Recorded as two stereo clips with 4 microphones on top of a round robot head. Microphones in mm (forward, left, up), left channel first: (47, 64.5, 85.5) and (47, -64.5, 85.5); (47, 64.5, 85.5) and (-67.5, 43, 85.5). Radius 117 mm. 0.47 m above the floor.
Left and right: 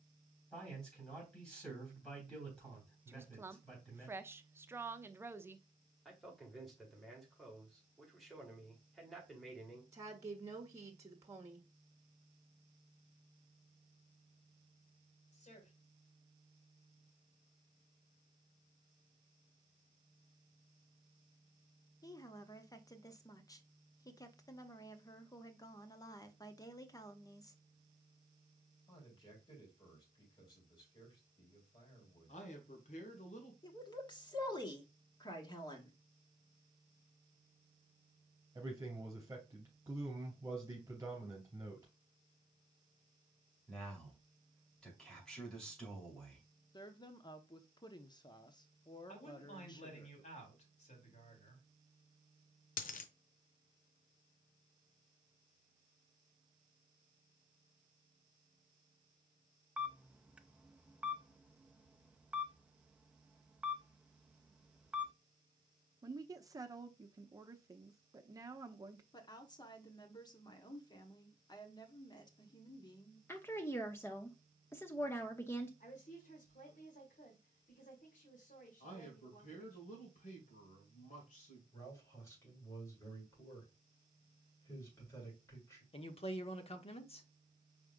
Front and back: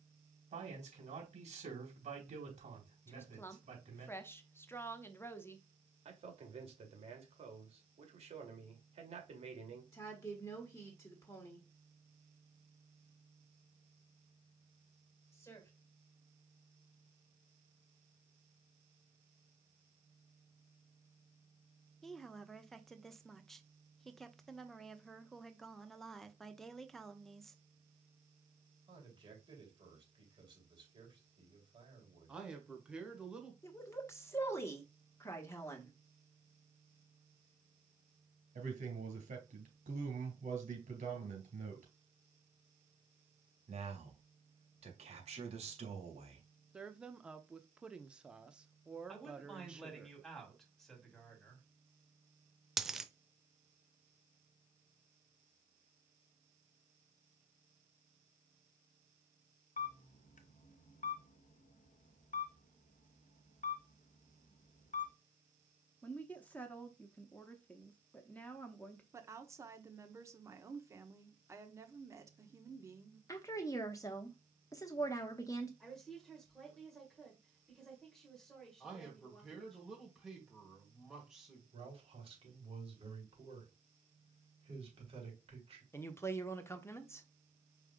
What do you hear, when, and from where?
0.5 s a man speaking: 175° left, 3.5 m
3.1 s a woman speaking: 35° right, 0.8 m
6.0 s a man speaking: straight behind, 1.9 m
9.9 s a woman speaking: 35° right, 1.1 m
15.3 s a woman speaking: 75° left, 2.5 m
22.0 s a woman speaking: 95° left, 0.9 m
28.9 s a man speaking: 150° left, 3.5 m
32.3 s a man speaking: 110° left, 1.7 m
33.6 s a woman speaking: 65° left, 1.6 m
38.5 s a man speaking: 160° right, 3.5 m
43.7 s a man speaking: 175° left, 2.5 m
46.7 s a woman speaking: 115° left, 0.8 m
49.1 s a man speaking: 95° left, 2.5 m
52.8 s a dropped coin: 105° left, 0.6 m
59.8 s a camera shutter: 10° right, 0.6 m
66.0 s a woman speaking: 55° right, 0.8 m
69.1 s a woman speaking: 135° left, 1.2 m
73.3 s a woman speaking: 40° left, 0.9 m
75.8 s a woman speaking: 95° left, 1.7 m
78.8 s a man speaking: 110° left, 1.9 m
81.7 s a man speaking: 160° left, 4 m
85.9 s a man speaking: 75° left, 1.0 m